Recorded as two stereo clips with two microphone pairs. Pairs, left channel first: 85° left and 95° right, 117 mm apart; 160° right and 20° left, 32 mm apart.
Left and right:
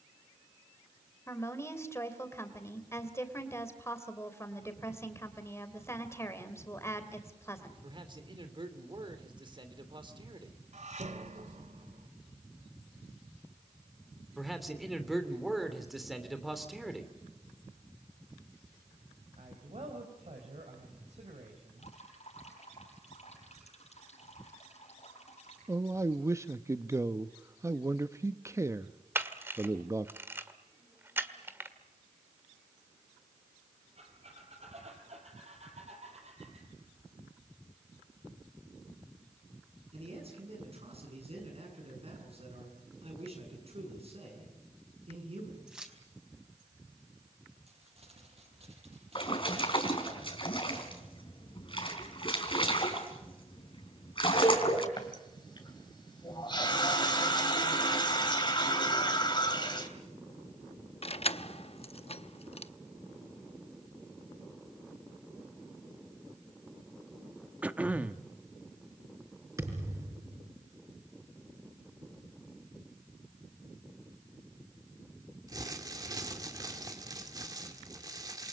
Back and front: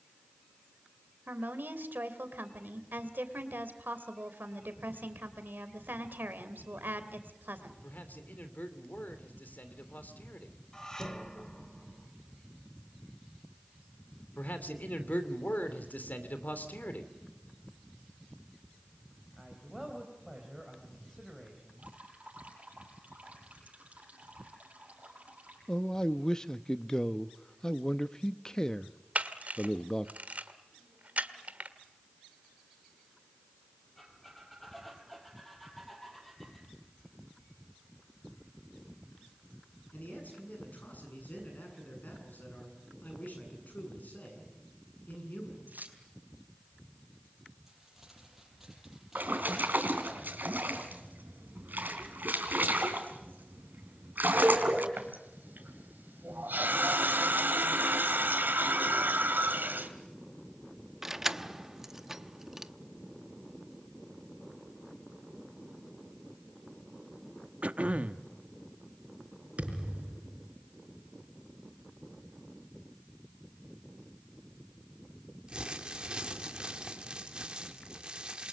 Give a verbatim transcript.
Harmonious joyful company, as different as possible from the depressing company of the sanitariums, will add its pleasant. Perhaps an inadvertent word has descended to posterity. Perhaps an inadvertent word has descended to posterity. I dwell with pleasure on the consideration. Oh, I wish I could go. I wonder if he'd care. The little doctor. And he has committed atrocities in and after their battles that are, I wish I could truly say, inhuman.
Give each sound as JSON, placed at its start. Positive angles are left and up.
{"t": 1.3, "sound": "a woman speaking", "azimuth_deg": 20, "distance_m": 3.0}
{"t": 7.8, "sound": "a man speaking", "azimuth_deg": -135, "distance_m": 2.5}
{"t": 10.7, "sound": "dishes clattering", "azimuth_deg": -90, "distance_m": 2.0}
{"t": 14.4, "sound": "a man speaking", "azimuth_deg": 175, "distance_m": 3.0}
{"t": 19.4, "sound": "a man speaking", "azimuth_deg": -75, "distance_m": 3.5}
{"t": 21.8, "sound": "dripping", "azimuth_deg": 65, "distance_m": 7.5}
{"t": 25.7, "sound": "a man speaking", "azimuth_deg": -120, "distance_m": 0.7}
{"t": 29.1, "sound": "a camera shutter", "azimuth_deg": -25, "distance_m": 1.6}
{"t": 34.0, "sound": "a squeak", "azimuth_deg": -75, "distance_m": 3.0}
{"t": 39.9, "sound": "a man speaking", "azimuth_deg": -125, "distance_m": 8.5}
{"t": 45.7, "sound": "keys jangling", "azimuth_deg": -10, "distance_m": 4.5}
{"t": 47.7, "sound": "crumpling", "azimuth_deg": -60, "distance_m": 7.0}
{"t": 49.1, "sound": "a splash", "azimuth_deg": 45, "distance_m": 3.5}
{"t": 55.0, "sound": "a running tap", "azimuth_deg": 35, "distance_m": 3.0}
{"t": 61.0, "sound": "keys jangling", "azimuth_deg": 95, "distance_m": 0.7}
{"t": 67.6, "sound": "throat clearing", "azimuth_deg": -20, "distance_m": 0.8}
{"t": 69.6, "sound": "a thud", "azimuth_deg": -30, "distance_m": 5.0}
{"t": 75.5, "sound": "crumpling", "azimuth_deg": -40, "distance_m": 2.5}